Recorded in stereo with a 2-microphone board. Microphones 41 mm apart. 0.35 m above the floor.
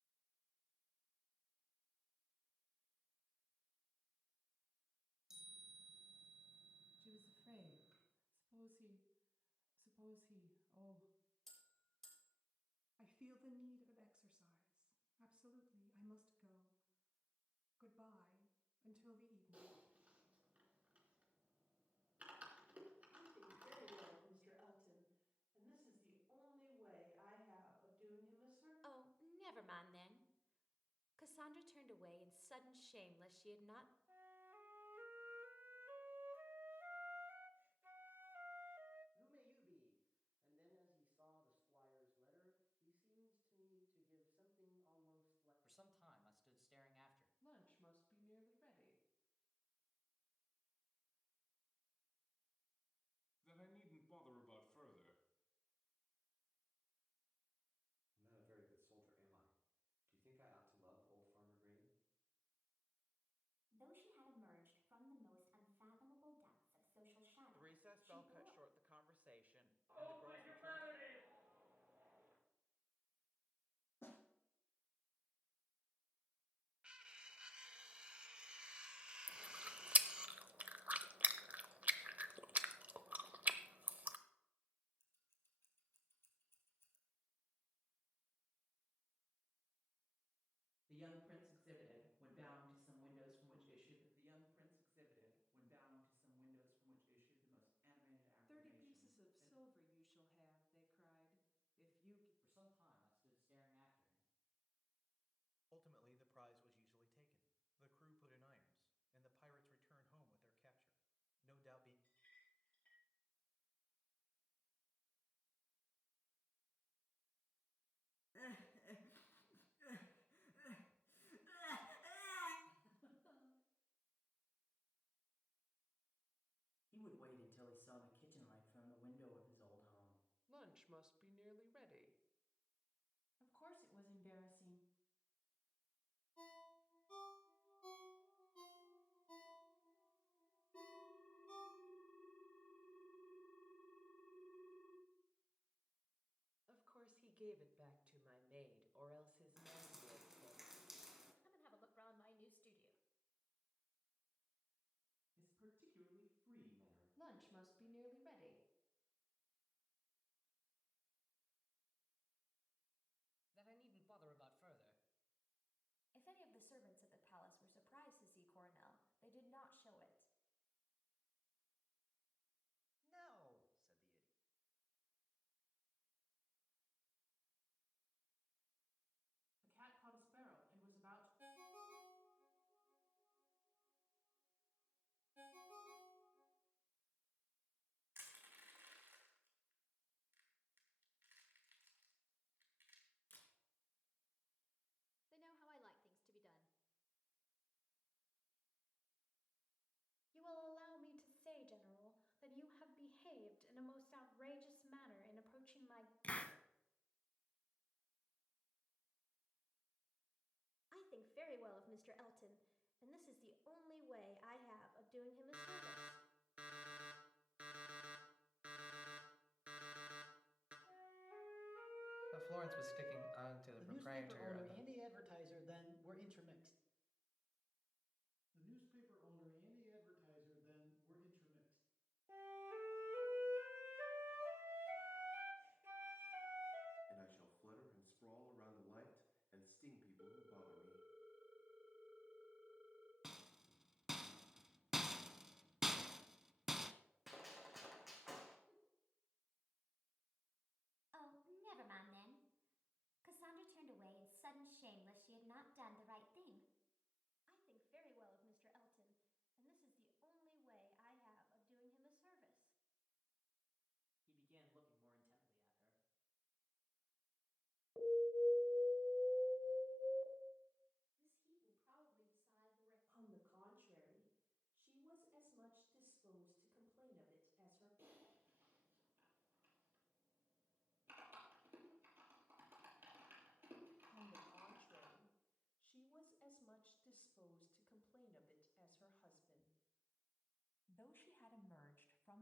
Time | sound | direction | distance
5.3 | a chime | 10° right (ahead or behind) | 6 m
7.0 | a woman speaking | 55° right (ahead or behind) | 2 m
11.5 | a bell | 10° left (ahead or behind) | 7.5 m
13.0 | a woman speaking | 25° right (ahead or behind) | 3 m
19.5 | typing on a keyboard | 35° right (ahead or behind) | 4 m
23.1 | a woman speaking | 30° right (ahead or behind) | 8 m
28.8 | a woman speaking | centre (ahead or behind) | 1.1 m
34.1 | a flute | 55° right (ahead or behind) | 0.9 m
39.1 | a man speaking | 40° right (ahead or behind) | 6 m
45.6 | a man speaking | 5° right (ahead or behind) | 1.8 m
47.4 | a woman speaking | 45° left (ahead or behind) | 2.5 m
53.4 | a man speaking | 20° left (ahead or behind) | 3 m
58.2 | a man speaking | 75° right (ahead or behind) | 7.5 m
63.7 | a woman speaking | 60° right (ahead or behind) | 4 m
67.5 | a woman speaking | 35° right (ahead or behind) | 1.1 m
69.9 | a shout | 60° right (ahead or behind) | 9 m
74.0 | a snare drum | 80° left | 3.5 m
76.8 | cutlery clinking | 25° right (ahead or behind) | 1.1 m
79.3 | chewing | 40° right (ahead or behind) | 0.7 m
85.0 | scissors | 75° left (ahead or behind) | 2.5 m
90.9 | a woman speaking | 20° right (ahead or behind) | 5.5 m
94.2 | a woman speaking | 75° right (ahead or behind) | 6 m
98.5 | a woman speaking | centre (ahead or behind) | 3.5 m
102.4 | a man speaking | 55° right (ahead or behind) | 3.5 m
105.7 | a man speaking | 5° left (ahead or behind) | 1.4 m
112.0 | a clink | 40° left (ahead or behind) | 5.5 m
118.3 | crying | 70° left (ahead or behind) | 1.7 m
122.7 | a giggle | 45° left (ahead or behind) | 6 m
126.9 | a man speaking | 65° left (ahead or behind) | 4.5 m
130.5 | a woman speaking | 20° right (ahead or behind) | 1.2 m
133.4 | a woman speaking | 55° left (ahead or behind) | 2 m
136.4 | a ringtone | 25° left (ahead or behind) | 8 m
140.7 | a ringtone | 30° left (ahead or behind) | 3.5 m
146.7 | a woman speaking | 30° right (ahead or behind) | 1.4 m
149.6 | dripping | 10° right (ahead or behind) | 2.0 m
151.4 | a woman speaking | 45° left (ahead or behind) | 1.4 m
155.4 | a man speaking | 65° right (ahead or behind) | 3.5 m
157.2 | a woman speaking | 5° right (ahead or behind) | 2 m
163.5 | a man speaking | 10° right (ahead or behind) | 1.4 m
166.1 | a woman speaking | 55° left (ahead or behind) | 1.9 m
173.0 | a man speaking | 15° right (ahead or behind) | 1.6 m
179.6 | a woman speaking | 55° right (ahead or behind) | 4 m
181.4 | a ringtone | 45° right (ahead or behind) | 4.5 m
188.2 | crushing | 65° right (ahead or behind) | 3.5 m
193.3 | a camera shutter | 60° left (ahead or behind) | 3 m
195.3 | a woman speaking | 15° left (ahead or behind) | 0.9 m
200.3 | a woman speaking | 30° left (ahead or behind) | 1.5 m
206.2 | a hiss | 35° left (ahead or behind) | 0.9 m
210.9 | a woman speaking | 5° left (ahead or behind) | 1.0 m
215.5 | an alarm clock | 35° right (ahead or behind) | 2.5 m
220.9 | a flute | 55° right (ahead or behind) | 7 m
222.3 | a man speaking | 5° left (ahead or behind) | 1.5 m
223.8 | a man speaking | 25° right (ahead or behind) | 2 m
228.5 | a man speaking | 45° right (ahead or behind) | 8.5 m
232.3 | a flute | 85° right | 2.5 m
237.1 | a man speaking | 50° left (ahead or behind) | 4 m
240.2 | a ringtone | 25° right (ahead or behind) | 3 m
243.2 | a rattle | 10° right (ahead or behind) | 0.7 m
247.3 | a gunshot | 5° right (ahead or behind) | 3.5 m
248.7 | a giggle | 10° right (ahead or behind) | 5.5 m
251.1 | a woman speaking | 60° right (ahead or behind) | 1.9 m
257.5 | a woman speaking | 30° right (ahead or behind) | 2 m
264.3 | a man speaking | 45° right (ahead or behind) | 3.5 m
268.0 | an alarm | 5° right (ahead or behind) | 2.5 m
271.2 | a woman speaking | 70° right (ahead or behind) | 6.5 m
273.1 | a woman speaking | 60° right (ahead or behind) | 7.5 m
278.0 | typing on a keyboard | 65° right (ahead or behind) | 5 m
284.1 | a woman speaking | 40° left (ahead or behind) | 2 m
290.9 | a woman speaking | 60° left (ahead or behind) | 1.8 m